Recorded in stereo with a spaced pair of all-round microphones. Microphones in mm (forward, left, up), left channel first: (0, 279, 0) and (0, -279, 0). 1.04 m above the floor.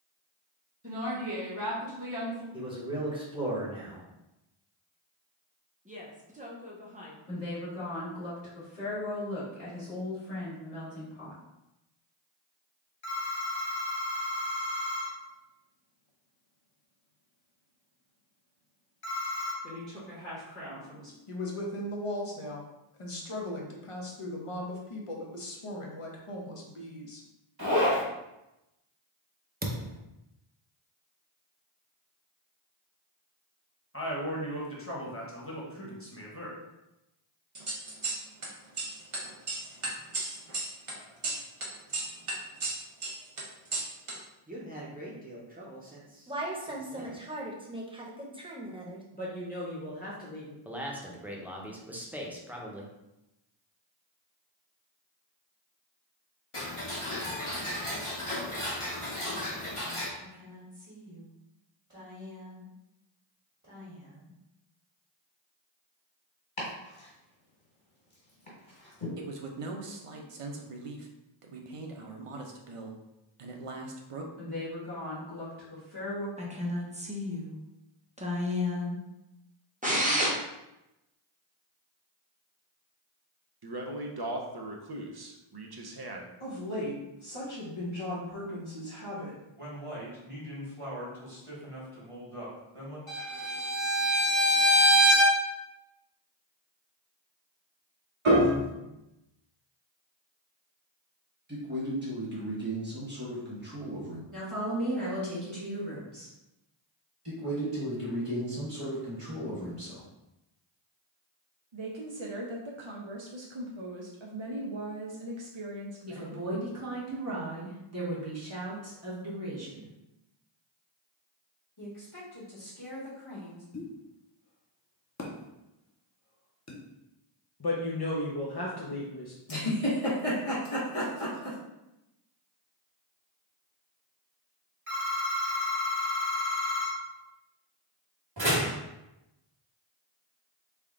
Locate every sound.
0.8 s a woman speaking: 25° right (ahead or behind), 1.4 m
2.5 s a man speaking: 10° right (ahead or behind), 1.2 m
5.8 s a woman speaking: 15° right (ahead or behind), 0.5 m
7.3 s a woman speaking: 80° left, 1.7 m
13.0 s a phone ringing: 55° left (ahead or behind), 0.8 m
19.6 s a woman speaking: 15° right (ahead or behind), 1.0 m
21.3 s a woman speaking: 65° left (ahead or behind), 0.8 m
27.6 s a zipper: 40° right (ahead or behind), 1.6 m
29.6 s a thud: 15° right (ahead or behind), 0.5 m
33.9 s a man speaking: 25° left (ahead or behind), 1.0 m
37.5 s scissors: 65° right (ahead or behind), 0.8 m
44.5 s a man speaking: 15° right (ahead or behind), 0.6 m
46.3 s a woman speaking: 10° right (ahead or behind), 0.6 m
49.1 s a woman speaking: 15° left (ahead or behind), 0.8 m
50.6 s a man speaking: 5° right (ahead or behind), 0.6 m
56.5 s ticking: 60° left (ahead or behind), 1.3 m
60.2 s a woman speaking: 35° right (ahead or behind), 1.5 m
66.6 s chopping: 65° left (ahead or behind), 1.9 m
69.2 s a man speaking: 70° right (ahead or behind), 0.6 m
74.4 s a woman speaking: 60° left (ahead or behind), 1.8 m
76.4 s a woman speaking: 10° right (ahead or behind), 0.7 m
79.8 s a drill: 15° right (ahead or behind), 0.9 m
83.6 s a man speaking: 45° right (ahead or behind), 0.6 m
86.4 s a woman speaking: 60° left (ahead or behind), 1.0 m
89.6 s a man speaking: 65° right (ahead or behind), 1.4 m
93.1 s a violin: 65° left (ahead or behind), 1.4 m
98.2 s a piano: 70° right (ahead or behind), 1.4 m
101.5 s a man speaking: 20° right (ahead or behind), 1.3 m
104.3 s a woman speaking: 30° right (ahead or behind), 1.8 m
107.2 s a man speaking: 65° right (ahead or behind), 1.3 m
111.7 s a woman speaking: 55° right (ahead or behind), 0.6 m
116.1 s a woman speaking: 25° right (ahead or behind), 1.0 m
121.8 s a woman speaking: 60° left (ahead or behind), 1.5 m
123.7 s a pop: 30° left (ahead or behind), 0.6 m
127.6 s a woman speaking: 45° left (ahead or behind), 0.5 m
129.5 s a giggle: 85° left, 1.2 m
134.9 s a phone ringing: 80° right, 1.3 m
138.4 s a door slam: 40° right (ahead or behind), 1.3 m